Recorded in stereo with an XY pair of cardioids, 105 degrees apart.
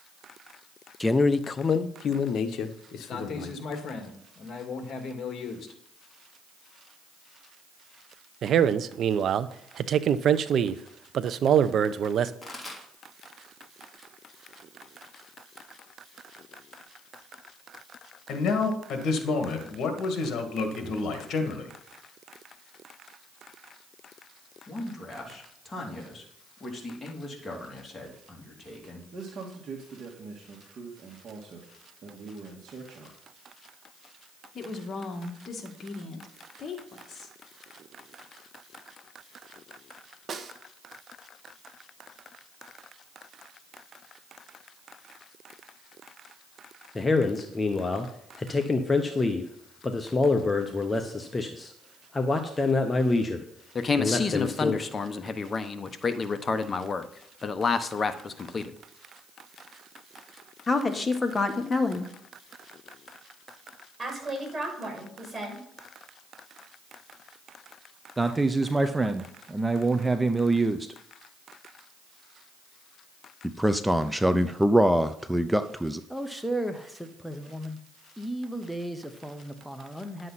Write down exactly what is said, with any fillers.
Generally common human nature is for the mind. Dantes is my friend, and I won't have him ill-used. The herons, meanwhile, had taken French leave, but the smaller birds were less... And now, at this moment, what was his outlook into life generally? One drafts, Tanya's, which the English governess had undertaken. This constitutes the definition of truth and falsehood that we were in search of. It was wrong, disobedient, faithless. The herons, meanwhile, had taken French leave, but the smaller birds were less suspicious. I watched them at my leisure. There came a season of thunderstorms and heavy rain, which greatly retarded my work, but at last the raft was completed. How had she forgotten Ellen? Ask Lady Throckmorton, he said. Dantes is my friend, and I won't have him ill-used. He pressed on, shouting hurrah, till he got to his... Oh, sir, said the pleasant woman, evil days have fallen upon our unhappy...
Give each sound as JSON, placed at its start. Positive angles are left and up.
{"t": 1.0, "sound": "a man speaking", "azimuth_deg": 15, "distance_m": 0.7}
{"t": 3.1, "sound": "a man speaking", "azimuth_deg": 55, "distance_m": 2.0}
{"t": 8.4, "sound": "a man speaking", "azimuth_deg": -60, "distance_m": 0.7}
{"t": 12.4, "sound": "a pop", "azimuth_deg": 20, "distance_m": 3.0}
{"t": 18.3, "sound": "a man speaking", "azimuth_deg": 65, "distance_m": 2.0}
{"t": 24.7, "sound": "a man speaking", "azimuth_deg": 25, "distance_m": 3.0}
{"t": 29.1, "sound": "a man speaking", "azimuth_deg": -50, "distance_m": 2.0}
{"t": 34.5, "sound": "a woman speaking", "azimuth_deg": 45, "distance_m": 1.9}
{"t": 40.3, "sound": "a snare drum", "azimuth_deg": -40, "distance_m": 1.2}
{"t": 47.0, "sound": "a man speaking", "azimuth_deg": 25, "distance_m": 1.0}
{"t": 53.8, "sound": "a man speaking", "azimuth_deg": 35, "distance_m": 1.0}
{"t": 60.7, "sound": "a woman speaking", "azimuth_deg": 25, "distance_m": 1.4}
{"t": 64.0, "sound": "a woman speaking", "azimuth_deg": -25, "distance_m": 6.0}
{"t": 68.2, "sound": "a man speaking", "azimuth_deg": -15, "distance_m": 0.7}
{"t": 73.4, "sound": "a man speaking", "azimuth_deg": -5, "distance_m": 0.5}
{"t": 76.1, "sound": "a man speaking", "azimuth_deg": 5, "distance_m": 0.9}